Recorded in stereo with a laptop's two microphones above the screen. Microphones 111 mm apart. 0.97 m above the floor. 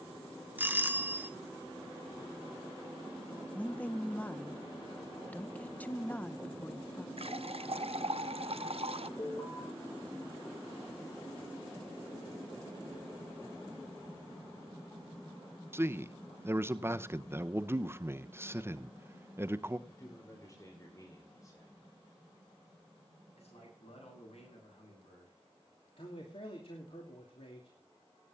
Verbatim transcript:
One thing in mind, don't get too naughty before you fuck. See, there is a basket that will do for me to sit in and a co- You don't understand your meaning, Sam. It's like mud on the wing of a hummingbird. Suddenly, fairly turned purple with rage.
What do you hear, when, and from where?
0.6 s a doorbell: 15° right (ahead or behind), 0.7 m
3.5 s a woman speaking: 15° left (ahead or behind), 0.6 m
7.2 s a running tap: 70° right (ahead or behind), 0.8 m
9.2 s an alarm: 55° left (ahead or behind), 4.5 m
15.7 s a man speaking: 20° right (ahead or behind), 0.7 m
19.9 s a man speaking: 30° left (ahead or behind), 4 m
23.4 s a man speaking: 85° left, 9.5 m
26.0 s a man speaking: 65° left (ahead or behind), 2.5 m